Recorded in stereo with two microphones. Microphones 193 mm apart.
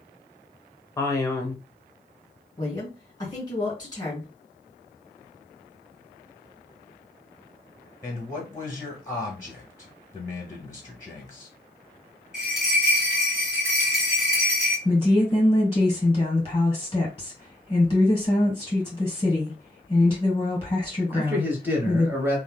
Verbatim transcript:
Ion. William, I think you ought to turn. And what was your object? Demanded Mister Jenks. Medea then led Jason down the palace steps and through the silent streets of the city and into the royal pasture ground. After his dinner, the... Areth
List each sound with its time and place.
1.0 s a man speaking: 15° left (ahead or behind), 0.9 m
2.6 s a woman speaking: 20° left (ahead or behind), 1.9 m
8.0 s a man speaking: 15° left (ahead or behind), 1.0 m
12.3 s a bell: 5° right (ahead or behind), 2 m
14.8 s a woman speaking: 25° left (ahead or behind), 2.5 m
21.1 s a man speaking: 10° right (ahead or behind), 1.3 m